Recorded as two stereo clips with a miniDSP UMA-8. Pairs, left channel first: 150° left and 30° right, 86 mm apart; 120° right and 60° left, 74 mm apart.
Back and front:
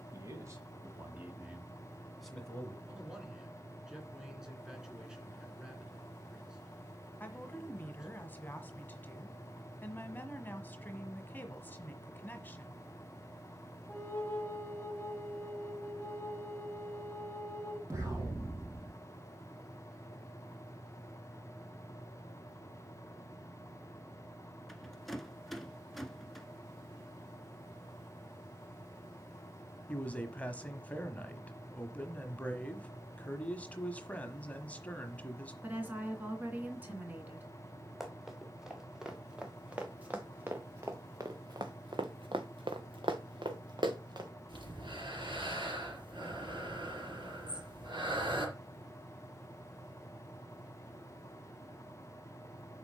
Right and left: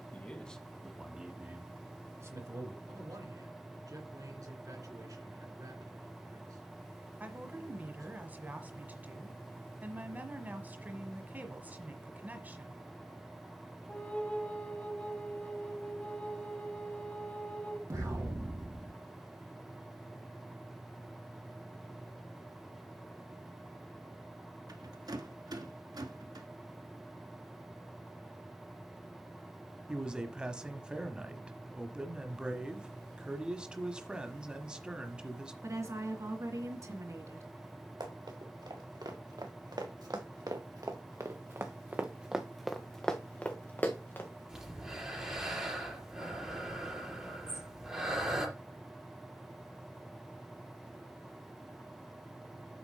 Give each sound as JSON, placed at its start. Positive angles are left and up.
{"t": 0.1, "sound": "a man speaking", "azimuth_deg": -60, "distance_m": 2.0}
{"t": 2.9, "sound": "a man speaking", "azimuth_deg": 50, "distance_m": 2.5}
{"t": 7.2, "sound": "a woman speaking", "azimuth_deg": 105, "distance_m": 1.3}
{"t": 13.9, "sound": "a flute", "azimuth_deg": -170, "distance_m": 1.3}
{"t": 17.9, "sound": "an explosion", "azimuth_deg": 20, "distance_m": 3.5}
{"t": 24.7, "sound": "a rattle", "azimuth_deg": 60, "distance_m": 1.0}
{"t": 29.9, "sound": "a man speaking", "azimuth_deg": 115, "distance_m": 1.0}
{"t": 35.6, "sound": "a woman speaking", "azimuth_deg": 35, "distance_m": 2.5}
{"t": 38.0, "sound": "running footsteps", "azimuth_deg": 55, "distance_m": 3.0}
{"t": 44.5, "sound": "breathing", "azimuth_deg": -20, "distance_m": 3.5}
{"t": 47.5, "sound": "a bird", "azimuth_deg": -105, "distance_m": 1.1}